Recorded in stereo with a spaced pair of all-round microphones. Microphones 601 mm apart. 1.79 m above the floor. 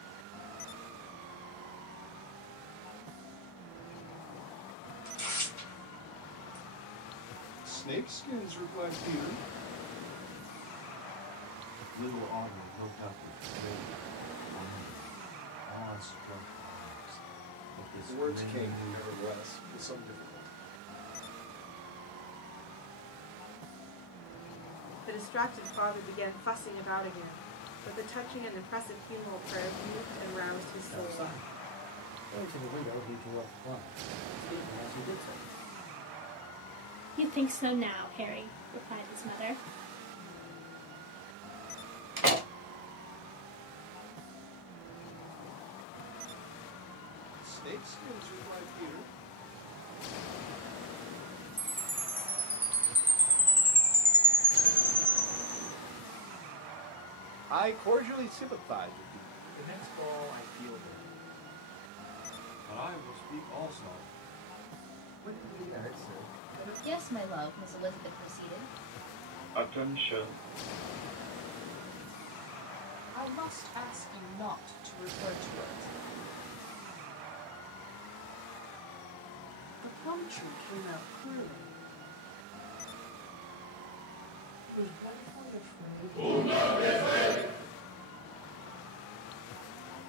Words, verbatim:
Snake skins, replied Peter. Little Otto looked up with great wonder, awe-struck eyes. The words came, nevertheless, with some difficulty. The distracted father began fussing about again, but the touching and impressive funeral prayer moved and roused his soul. Going to the window, he drew up the blind, speaking as he did so. You think so now, Harry, replied his mother. Snake skins, replied Peter. I cordially sympathize with you. The next ball I feel good. But I will speak also. What did we add, sir? Yes, my love, Miss Elizabeth proceeded. Attention. I must ask you not to refer to it. The plum tree came out clearly. Was one point afraid?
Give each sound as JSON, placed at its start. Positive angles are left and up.
{"t": 5.0, "sound": "tearing paper", "side_deg": 30, "distance_m": 1.0}
{"t": 7.7, "sound": "a man speaking", "side_deg": 70, "distance_m": 1.5}
{"t": 11.9, "sound": "a man speaking", "side_deg": 50, "distance_m": 1.2}
{"t": 18.1, "sound": "a man speaking", "side_deg": -45, "distance_m": 1.2}
{"t": 25.1, "sound": "a woman speaking", "side_deg": 25, "distance_m": 0.6}
{"t": 30.9, "sound": "a man speaking", "side_deg": 65, "distance_m": 1.2}
{"t": 37.2, "sound": "a woman speaking", "side_deg": -15, "distance_m": 0.5}
{"t": 42.2, "sound": "a door slam", "side_deg": -20, "distance_m": 0.7}
{"t": 47.4, "sound": "a man speaking", "side_deg": -20, "distance_m": 0.9}
{"t": 51.6, "sound": "a chime", "side_deg": -5, "distance_m": 0.7}
{"t": 57.5, "sound": "a man speaking", "side_deg": -80, "distance_m": 0.6}
{"t": 59.5, "sound": "a man speaking", "side_deg": 35, "distance_m": 0.9}
{"t": 62.7, "sound": "a man speaking", "side_deg": 45, "distance_m": 1.4}
{"t": 65.2, "sound": "a man speaking", "side_deg": -30, "distance_m": 1.9}
{"t": 66.8, "sound": "a woman speaking", "side_deg": -65, "distance_m": 0.7}
{"t": 69.5, "sound": "a man speaking", "side_deg": -65, "distance_m": 0.8}
{"t": 73.1, "sound": "a woman speaking", "side_deg": -10, "distance_m": 1.3}
{"t": 79.8, "sound": "a woman speaking", "side_deg": 40, "distance_m": 0.8}
{"t": 84.7, "sound": "a woman speaking", "side_deg": -75, "distance_m": 1.1}
{"t": 86.2, "sound": "a shout", "side_deg": -35, "distance_m": 2.0}